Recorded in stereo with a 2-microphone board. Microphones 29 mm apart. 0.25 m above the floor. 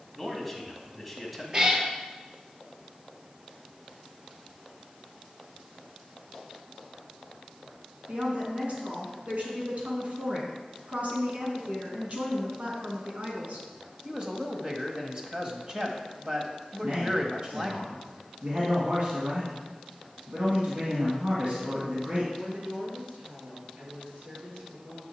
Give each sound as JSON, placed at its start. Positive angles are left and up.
{"t": 0.1, "sound": "a man speaking", "side_deg": 0, "distance_m": 1.9}
{"t": 1.5, "sound": "a cat meowing", "side_deg": -35, "distance_m": 1.6}
{"t": 8.1, "sound": "a woman speaking", "side_deg": -55, "distance_m": 3.0}
{"t": 14.1, "sound": "a man speaking", "side_deg": -30, "distance_m": 1.3}
{"t": 16.8, "sound": "a man speaking", "side_deg": -60, "distance_m": 2.5}
{"t": 22.4, "sound": "a woman speaking", "side_deg": -75, "distance_m": 4.0}